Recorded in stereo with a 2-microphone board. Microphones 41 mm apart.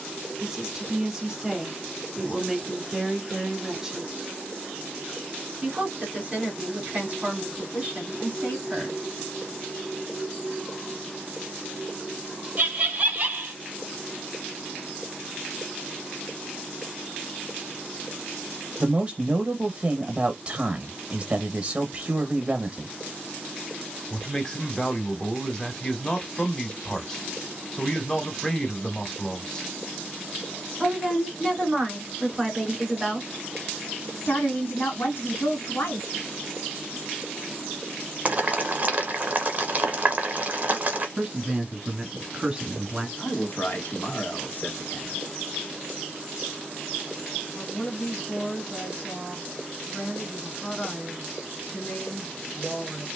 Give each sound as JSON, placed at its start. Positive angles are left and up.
{"t": 0.4, "sound": "a woman speaking", "side_deg": -10, "distance_m": 1.5}
{"t": 5.6, "sound": "a woman speaking", "side_deg": -30, "distance_m": 2.5}
{"t": 12.6, "sound": "laughter", "side_deg": -40, "distance_m": 1.5}
{"t": 18.8, "sound": "a man speaking", "side_deg": -20, "distance_m": 1.0}
{"t": 24.1, "sound": "a man speaking", "side_deg": 15, "distance_m": 1.3}
{"t": 30.8, "sound": "a woman speaking", "side_deg": -10, "distance_m": 2.5}
{"t": 34.2, "sound": "a woman speaking", "side_deg": 50, "distance_m": 1.9}
{"t": 38.2, "sound": "boiling", "side_deg": -35, "distance_m": 1.1}
{"t": 41.2, "sound": "a man speaking", "side_deg": -20, "distance_m": 1.3}
{"t": 43.2, "sound": "a man speaking", "side_deg": 45, "distance_m": 1.4}
{"t": 47.5, "sound": "a woman speaking", "side_deg": 25, "distance_m": 2.0}